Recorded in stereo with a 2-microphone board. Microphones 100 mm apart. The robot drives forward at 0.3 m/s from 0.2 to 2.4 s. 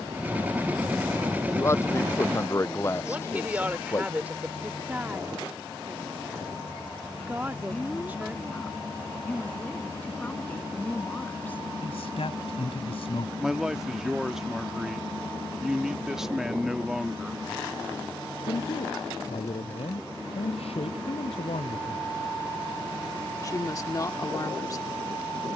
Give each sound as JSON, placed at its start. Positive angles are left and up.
{"t": 1.6, "sound": "a man speaking", "side_deg": 25}
{"t": 3.1, "sound": "a woman speaking", "side_deg": -15}
{"t": 4.6, "sound": "a woman speaking", "side_deg": -20}
{"t": 7.7, "sound": "a woman speaking", "side_deg": 15}
{"t": 11.8, "sound": "a man speaking", "side_deg": 70}
{"t": 13.4, "sound": "a man speaking", "side_deg": -5}
{"t": 18.5, "sound": "a man speaking", "side_deg": 80}
{"t": 23.4, "sound": "a woman speaking", "side_deg": 35}